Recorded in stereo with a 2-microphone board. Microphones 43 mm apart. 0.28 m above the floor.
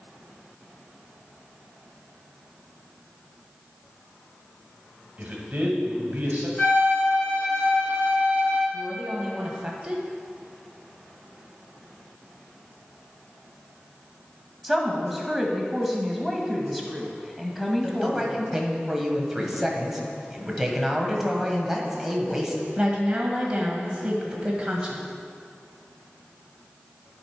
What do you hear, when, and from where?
5.2 s a man speaking: 45° right (ahead or behind), 1.8 m
6.6 s a violin: 55° left (ahead or behind), 2 m
8.7 s a woman speaking: 20° right (ahead or behind), 1.3 m
14.6 s a woman speaking: centre (ahead or behind), 1.3 m
17.8 s a man speaking: 10° right (ahead or behind), 1.2 m
22.8 s a woman speaking: 25° right (ahead or behind), 1.3 m